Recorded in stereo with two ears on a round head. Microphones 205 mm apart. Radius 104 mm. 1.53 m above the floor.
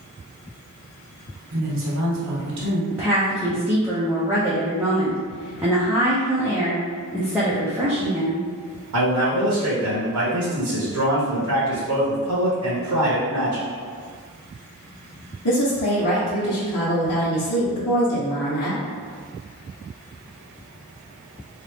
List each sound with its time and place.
1.5 s a woman speaking: 75° right (ahead or behind), 1.1 m
2.9 s a woman speaking: 10° right (ahead or behind), 0.6 m
8.9 s a man speaking: 65° right (ahead or behind), 1.2 m
15.4 s a woman speaking: 85° left, 1.0 m